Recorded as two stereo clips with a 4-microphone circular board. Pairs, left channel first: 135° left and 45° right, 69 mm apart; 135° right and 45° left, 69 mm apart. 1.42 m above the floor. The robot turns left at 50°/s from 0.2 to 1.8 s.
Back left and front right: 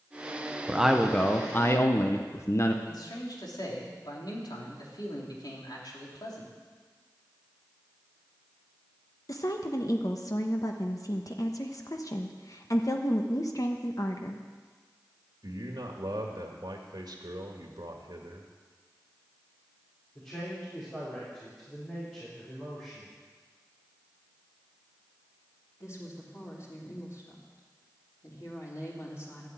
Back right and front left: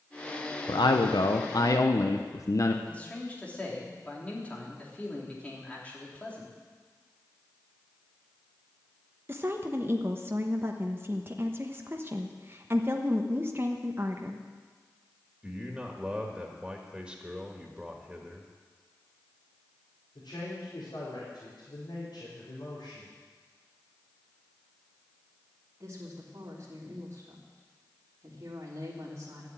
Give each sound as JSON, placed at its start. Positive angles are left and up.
{"t": 0.7, "sound": "a man speaking", "azimuth_deg": -120, "distance_m": 0.8}
{"t": 2.9, "sound": "a man speaking", "azimuth_deg": 155, "distance_m": 3.5}
{"t": 9.3, "sound": "a woman speaking", "azimuth_deg": 100, "distance_m": 1.1}
{"t": 15.4, "sound": "a man speaking", "azimuth_deg": -35, "distance_m": 1.5}
{"t": 20.1, "sound": "a man speaking", "azimuth_deg": -155, "distance_m": 4.5}
{"t": 25.8, "sound": "a woman speaking", "azimuth_deg": 90, "distance_m": 3.5}